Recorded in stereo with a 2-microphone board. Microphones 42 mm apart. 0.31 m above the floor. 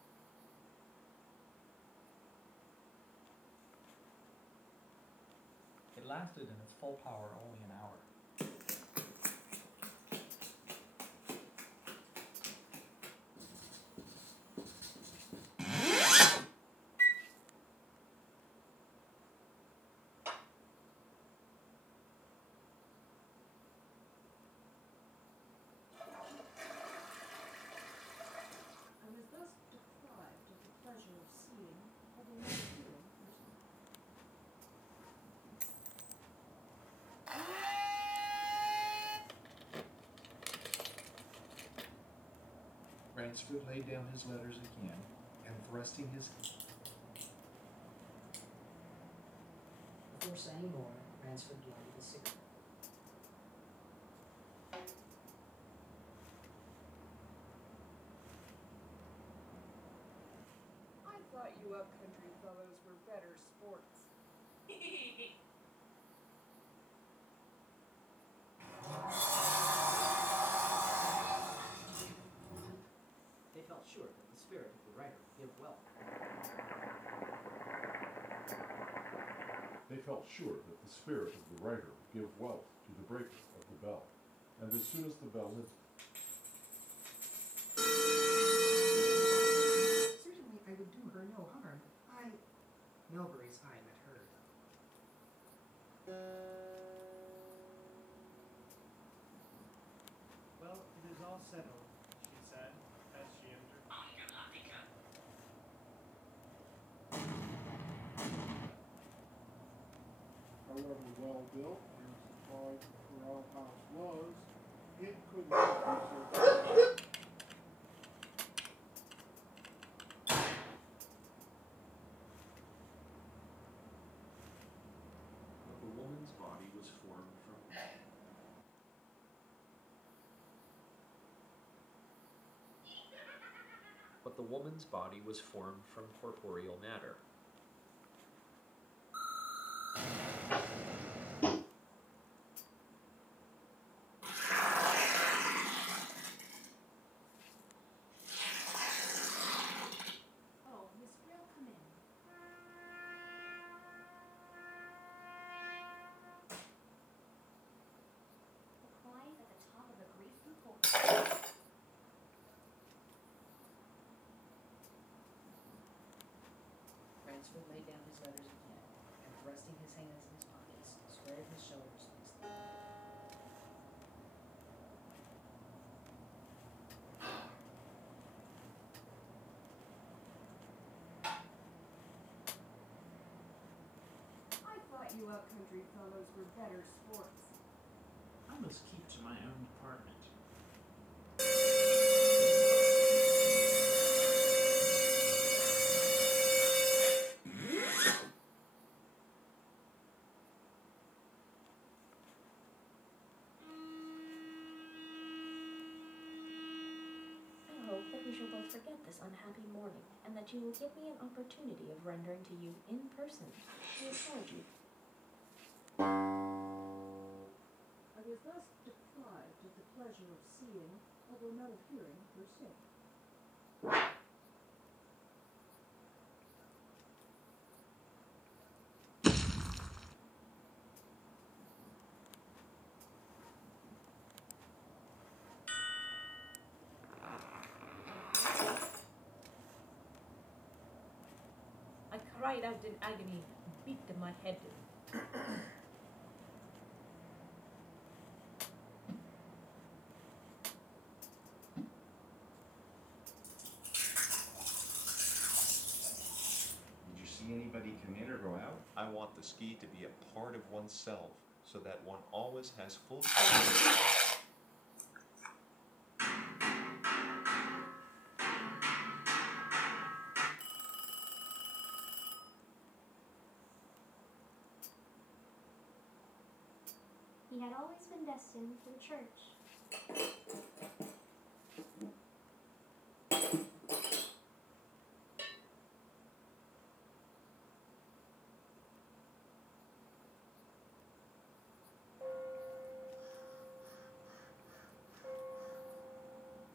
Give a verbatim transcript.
It lasted in its full power only an hour. Ransford laid down his letters again, and thrusting his... Before saying more, Ransford lighted a cigarette. I thought you upcountry fellows were better sports. Sure that the spirit of the writer would give well. They felt sure that the spirit of the writer would give wealth to the breaker of the bell, and as soon as the bell had... Certainly I would do her no harm. I... Melbury's eye met her, though. Well, it is all settled, she said, as she entered. However well built and supplied the corral house was, it could not be so good. But the woman's body was formed from But the woman's body was formed from corporeal matter. Ransford laid down his letters again, and thrusting his hands in his pockets, squared his shoulders against the wall. I thought you upcountry fellows were better sports. I must keep to my own department. We shall both forget this unhappy morning, and that you will give me an opportunity of rendering to you in person the apology. I was thus deprived of the pleasure of seeing, although not of hearing, her sing. Cried out in agony, beat my head. Did you see anybody come in or go out? I want the ski to be a part of oneself, so that one always has full control. He had always been destined for the church.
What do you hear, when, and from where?
6.0 s a man speaking: 45° left (ahead or behind), 1.2 m; by 8.1 s 35° left (ahead or behind), 1.7 m
8.4 s running footsteps: 20° left (ahead or behind), 0.9 m; by 13.1 s 60° right (ahead or behind), 5.5 m
13.4 s writing: 75° right (ahead or behind), 2.5 m
15.6 s a zipper: 10° right (ahead or behind), 0.6 m
17.0 s a flute: 65° left (ahead or behind), 0.6 m
20.2 s a clap: 65° right (ahead or behind), 5 m
25.9 s a toilet flushing: 5° right (ahead or behind), 1.1 m
29.0 s a woman speaking: 75° right (ahead or behind), 4 m
32.4 s a whoosh: 75° left (ahead or behind), 3 m
35.6 s a dropped coin: 25° right (ahead or behind), 0.8 m
37.3 s a blender: 25° right (ahead or behind), 0.9 m
39.3 s keys jangling: centre (ahead or behind), 0.6 m
43.1 s a man speaking: 40° left (ahead or behind), 1.4 m
46.4 s a crack: 25° right (ahead or behind), 2.5 m
50.1 s a man speaking: 50° right (ahead or behind), 6 m
54.7 s a snare drum: 10° right (ahead or behind), 2 m
61.0 s a woman speaking: 15° right (ahead or behind), 1.3 m
64.7 s a giggle: 70° left (ahead or behind), 3 m
68.6 s a sliding door: 65° right (ahead or behind), 2.5 m
73.5 s a man speaking: 10° right (ahead or behind), 3 m
75.9 s boiling: 80° left, 0.8 m
79.9 s a man speaking: centre (ahead or behind), 1.2 m
84.7 s a dropped coin: 45° right (ahead or behind), 4.5 m
87.8 s an alarm: 5° left (ahead or behind), 2 m
90.2 s a man speaking: 30° right (ahead or behind), 2.5 m
96.1 s a guitar: 75° right (ahead or behind), 2.5 m
100.6 s a man speaking: 45° right (ahead or behind), 4 m
103.9 s whispering: 35° right (ahead or behind), 2.5 m
107.1 s an explosion: 65° left (ahead or behind), 1.1 m
110.7 s a man speaking: 60° right (ahead or behind), 5.5 m
115.5 s a dog barking: 75° right (ahead or behind), 2.5 m
117.0 s typing on a keyboard: 10° right (ahead or behind), 0.6 m
120.3 s a gunshot: 45° right (ahead or behind), 2.5 m
125.7 s a man speaking: 50° left (ahead or behind), 3 m
127.7 s a sneeze: 40° right (ahead or behind), 1.8 m
132.8 s laughter: 35° right (ahead or behind), 5.5 m
134.2 s a man speaking: 15° left (ahead or behind), 0.9 m
139.1 s an explosion: 40° right (ahead or behind), 1.4 m
140.5 s tapping: 45° left (ahead or behind), 1.6 m
144.2 s tearing paper: 50° right (ahead or behind), 5.5 m
150.7 s a woman speaking: 50° left (ahead or behind), 2 m
152.2 s a trumpet: 75° right (ahead or behind), 5.5 m
156.5 s a gunshot: 85° right, 3.5 m
158.8 s a woman speaking: 30° right (ahead or behind), 5 m
160.8 s breaking glass: 35° left (ahead or behind), 1.1 m
167.2 s a man speaking: 30° left (ahead or behind), 1.2 m
172.4 s a guitar: 35° right (ahead or behind), 6 m
177.2 s whispering: 65° right (ahead or behind), 3.5 m
181.2 s tapping: 30° right (ahead or behind), 5.5 m
184.6 s a woman speaking: 60° left (ahead or behind), 2.5 m
188.5 s a woman speaking: 70° right (ahead or behind), 4 m
191.4 s an alarm: 5° left (ahead or behind), 1.2 m
197.4 s a zipper: 65° left (ahead or behind), 0.7 m
203.6 s a violin: 75° right (ahead or behind), 5 m
207.7 s a woman speaking: 10° right (ahead or behind), 1.7 m
213.6 s a sneeze: 70° right (ahead or behind), 3.5 m
216.0 s a guitar: 70° right (ahead or behind), 4.5 m
218.1 s a woman speaking: 55° right (ahead or behind), 4 m
223.8 s a whoosh: 60° right (ahead or behind), 5 m
229.2 s a pop: 5° left (ahead or behind), 0.6 m
235.7 s a chime: 40° left (ahead or behind), 1.2 m
237.0 s a zipper: 45° right (ahead or behind), 0.9 m
238.3 s breaking glass: 75° left (ahead or behind), 1.0 m
242.1 s a woman speaking: 35° right (ahead or behind), 1.0 m
245.1 s throat clearing: 75° right (ahead or behind), 2.5 m
249.1 s a whoosh: 30° right (ahead or behind), 1.2 m
253.4 s chewing: 70° right (ahead or behind), 6 m
257.1 s a man speaking: 30° right (ahead or behind), 4.5 m
259.0 s a man speaking: 15° right (ahead or behind), 1.2 m
263.2 s tearing paper: 25° left (ahead or behind), 0.7 m
266.2 s hammering: 70° right (ahead or behind), 4 m
270.6 s a phone ringing: 25° right (ahead or behind), 1.0 m
277.5 s a woman speaking: 65° left (ahead or behind), 2.5 m
279.9 s breaking glass: 85° left, 1.8 m
285.4 s a bell: 55° right (ahead or behind), 2.5 m
292.2 s a bell: 70° right (ahead or behind), 6 m